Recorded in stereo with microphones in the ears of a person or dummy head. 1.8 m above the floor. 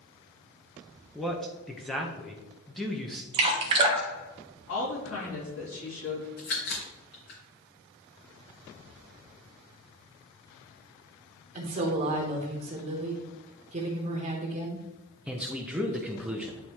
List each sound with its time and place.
1.1 s a man speaking: centre (ahead or behind), 0.7 m
3.3 s dripping: 30° right (ahead or behind), 0.8 m
4.7 s a woman speaking: 65° left (ahead or behind), 3 m
6.4 s a crack: 60° left (ahead or behind), 3 m
11.6 s a woman speaking: 40° right (ahead or behind), 1.1 m
15.3 s a man speaking: 5° right (ahead or behind), 0.6 m